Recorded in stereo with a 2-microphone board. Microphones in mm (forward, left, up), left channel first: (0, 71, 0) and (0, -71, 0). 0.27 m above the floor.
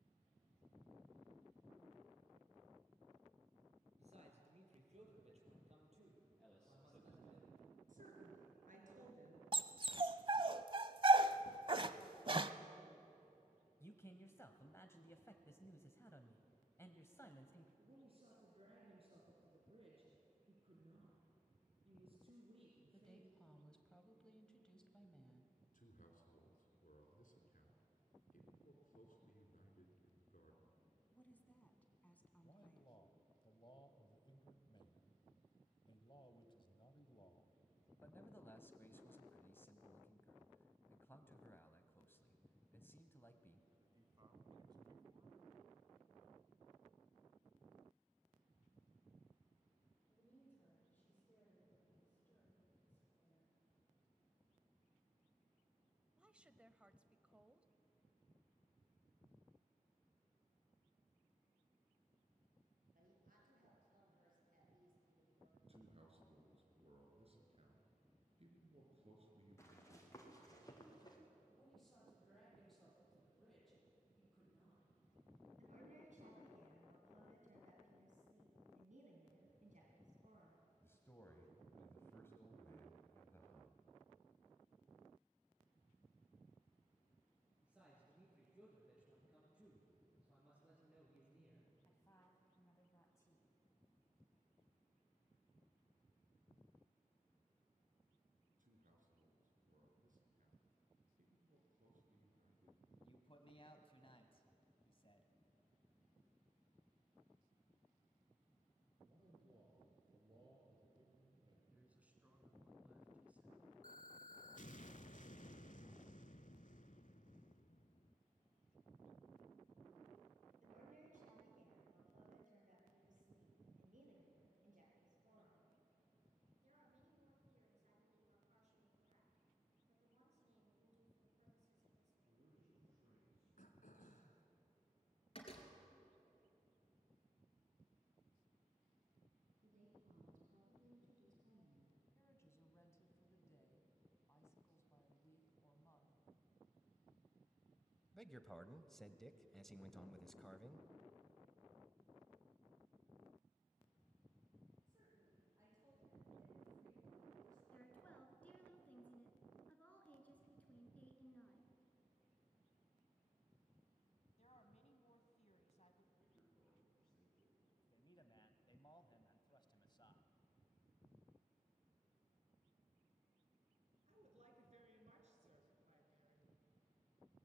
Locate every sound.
4.0 s a man speaking: 50° right (ahead or behind), 3.5 m
6.4 s a man speaking: 5° left (ahead or behind), 6.5 m
7.9 s a woman speaking: 65° right (ahead or behind), 5 m
9.5 s a dog barking: 35° right (ahead or behind), 0.7 m
13.8 s a man speaking: 20° left (ahead or behind), 1.2 m
17.8 s a woman speaking: 40° right (ahead or behind), 3 m
22.9 s a woman speaking: 5° left (ahead or behind), 1.8 m
25.6 s a man speaking: 70° left (ahead or behind), 3 m
31.1 s a woman speaking: 10° left (ahead or behind), 2 m
32.4 s a man speaking: 35° left (ahead or behind), 1.5 m
38.0 s a man speaking: 15° left (ahead or behind), 1.3 m
43.7 s a man speaking: 30° right (ahead or behind), 1.8 m
50.1 s a woman speaking: 10° left (ahead or behind), 9.5 m
56.2 s a woman speaking: 10° right (ahead or behind), 0.9 m
63.0 s a woman speaking: 75° right (ahead or behind), 7 m
65.6 s a man speaking: 45° right (ahead or behind), 4 m
69.6 s running footsteps: 20° left (ahead or behind), 5.5 m; by 71.2 s 30° left (ahead or behind), 4 m
71.5 s a woman speaking: centre (ahead or behind), 9.5 m
75.6 s a woman speaking: 60° right (ahead or behind), 3 m
80.8 s a man speaking: 15° left (ahead or behind), 1.7 m
87.6 s a man speaking: 10° right (ahead or behind), 4 m
91.8 s a woman speaking: 20° left (ahead or behind), 1.7 m
98.5 s a man speaking: 65° right (ahead or behind), 4 m
103.0 s a man speaking: 40° left (ahead or behind), 1.4 m
109.1 s a man speaking: 30° right (ahead or behind), 5.5 m
111.7 s a man speaking: 10° right (ahead or behind), 2.5 m
113.8 s an explosion: 60° left (ahead or behind), 0.5 m
120.6 s a woman speaking: 65° right (ahead or behind), 7 m
126.6 s a woman speaking: 50° right (ahead or behind), 5 m
132.2 s a man speaking: 50° right (ahead or behind), 7 m
133.6 s throat clearing: 65° left (ahead or behind), 1.8 m
135.3 s a door slam: 40° left (ahead or behind), 3 m
139.6 s a woman speaking: 60° right (ahead or behind), 3.5 m
142.2 s a woman speaking: 20° left (ahead or behind), 2.5 m
148.1 s a man speaking: centre (ahead or behind), 1.0 m
154.9 s a woman speaking: 20° right (ahead or behind), 9.5 m
157.7 s a woman speaking: 10° left (ahead or behind), 3.5 m
164.4 s a woman speaking: 55° left (ahead or behind), 1.9 m
166.1 s a man speaking: 5° left (ahead or behind), 4.5 m
167.8 s a man speaking: 30° left (ahead or behind), 1.3 m
174.1 s a woman speaking: 50° right (ahead or behind), 3 m